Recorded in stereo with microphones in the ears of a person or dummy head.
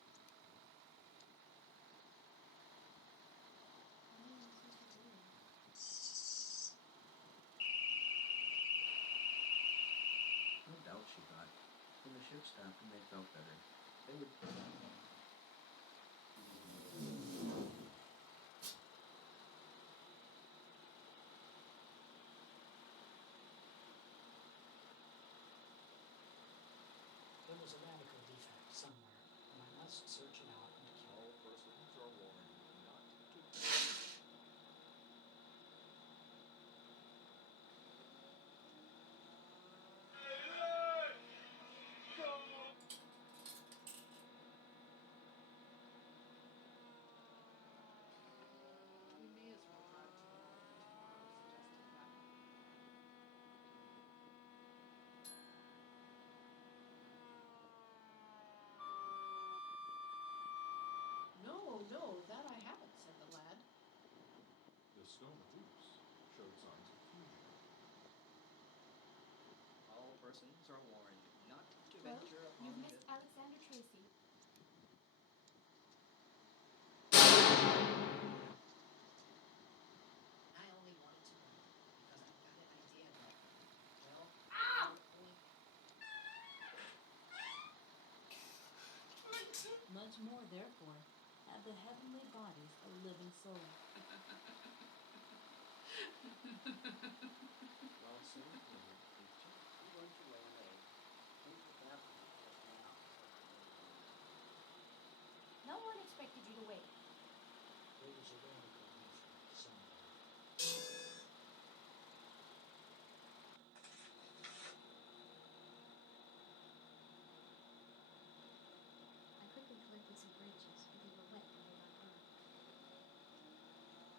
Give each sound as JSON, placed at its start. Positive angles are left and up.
{"t": 4.1, "sound": "a woman speaking", "side_deg": 20, "distance_m": 1.2}
{"t": 5.8, "sound": "a rattle", "side_deg": 70, "distance_m": 0.8}
{"t": 7.6, "sound": "an alarm", "side_deg": 50, "distance_m": 1.0}
{"t": 10.7, "sound": "a man speaking", "side_deg": 15, "distance_m": 0.8}
{"t": 14.4, "sound": "an explosion", "side_deg": 50, "distance_m": 1.0}
{"t": 16.4, "sound": "tape being pulled", "side_deg": -40, "distance_m": 0.7}
{"t": 27.5, "sound": "a man speaking", "side_deg": 60, "distance_m": 1.6}
{"t": 31.1, "sound": "a man speaking", "side_deg": -5, "distance_m": 0.5}
{"t": 33.5, "sound": "a whoosh", "side_deg": -45, "distance_m": 0.7}
{"t": 40.1, "sound": "singing", "side_deg": 15, "distance_m": 1.5}
{"t": 42.8, "sound": "a dropped coin", "side_deg": -35, "distance_m": 0.8}
{"t": 49.2, "sound": "a woman speaking", "side_deg": 0, "distance_m": 0.5}
{"t": 55.2, "sound": "a buzzer", "side_deg": 35, "distance_m": 1.0}
{"t": 58.8, "sound": "a flute", "side_deg": 20, "distance_m": 1.0}
{"t": 61.4, "sound": "a woman speaking", "side_deg": 25, "distance_m": 1.2}
{"t": 64.9, "sound": "a man speaking", "side_deg": 50, "distance_m": 0.8}
{"t": 69.9, "sound": "a man speaking", "side_deg": 5, "distance_m": 0.6}
{"t": 72.0, "sound": "a woman speaking", "side_deg": 35, "distance_m": 1.4}
{"t": 77.1, "sound": "a door slam", "side_deg": 60, "distance_m": 0.7}
{"t": 80.5, "sound": "a man speaking", "side_deg": 55, "distance_m": 1.7}
{"t": 84.5, "sound": "a shout", "side_deg": 10, "distance_m": 1.5}
{"t": 86.0, "sound": "a squeak", "side_deg": 45, "distance_m": 1.0}
{"t": 88.3, "sound": "a sneeze", "side_deg": 70, "distance_m": 1.2}
{"t": 89.9, "sound": "a woman speaking", "side_deg": 20, "distance_m": 0.7}
{"t": 94.0, "sound": "laughter", "side_deg": 70, "distance_m": 1.4}
{"t": 98.0, "sound": "a man speaking", "side_deg": 55, "distance_m": 0.7}
{"t": 99.8, "sound": "a man speaking", "side_deg": 70, "distance_m": 0.9}
{"t": 105.6, "sound": "a man speaking", "side_deg": 10, "distance_m": 0.8}
{"t": 108.0, "sound": "a man speaking", "side_deg": 15, "distance_m": 1.4}
{"t": 110.6, "sound": "a chime", "side_deg": 20, "distance_m": 1.4}
{"t": 113.8, "sound": "tearing paper", "side_deg": -35, "distance_m": 0.9}
{"t": 119.4, "sound": "a woman speaking", "side_deg": 60, "distance_m": 0.8}